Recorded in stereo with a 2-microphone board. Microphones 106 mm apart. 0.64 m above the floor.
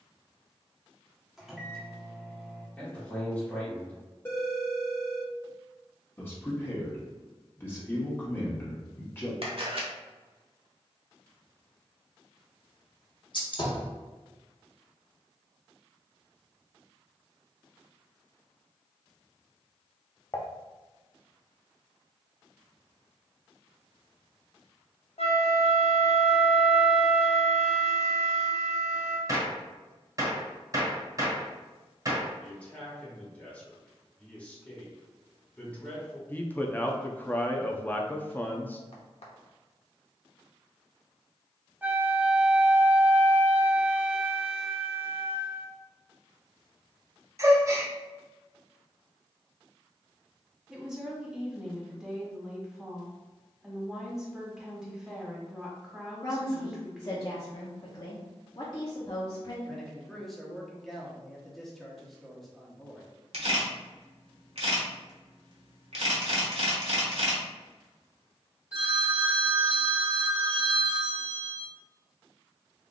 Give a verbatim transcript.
And the flames brightened. Thus prepared, this able commander jumped. In the desert, the escape, the dreadful... He put out the cry of lack of funds. It was early evening of a day in the late fall, and the Winesburg County Fair had brought crowds Wrong of country people. Said Jasper quickly. What do you suppose Prince Rennick and Bruce are working gallantly at the discharge of stores on board.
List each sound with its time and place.
1.4 s a microwave: 5° right (ahead or behind), 1.2 m
2.8 s a man speaking: 15° left (ahead or behind), 1.8 m
4.2 s a phone ringing: 20° left (ahead or behind), 1.1 m
6.2 s a man speaking: 20° left (ahead or behind), 1.2 m
9.4 s a camera shutter: 60° right (ahead or behind), 1.0 m
13.3 s a gunshot: 50° left (ahead or behind), 1.1 m
20.3 s dishes clattering: 30° left (ahead or behind), 0.5 m
25.2 s a flute: 70° left (ahead or behind), 0.7 m
29.3 s a gunshot: 35° right (ahead or behind), 1.2 m
32.4 s a man speaking: 15° left (ahead or behind), 1.8 m
36.3 s a man speaking: 15° left (ahead or behind), 0.5 m
38.9 s a crack: 70° left (ahead or behind), 0.9 m
41.8 s a flute: 15° right (ahead or behind), 0.8 m
47.4 s a gasp: 30° right (ahead or behind), 0.9 m
50.7 s a woman speaking: 10° right (ahead or behind), 1.4 m
56.2 s a woman speaking: 35° left (ahead or behind), 0.9 m
59.7 s a man speaking: centre (ahead or behind), 1.1 m
63.3 s a camera shutter: 70° right (ahead or behind), 1.4 m
68.7 s a phone ringing: 10° right (ahead or behind), 1.9 m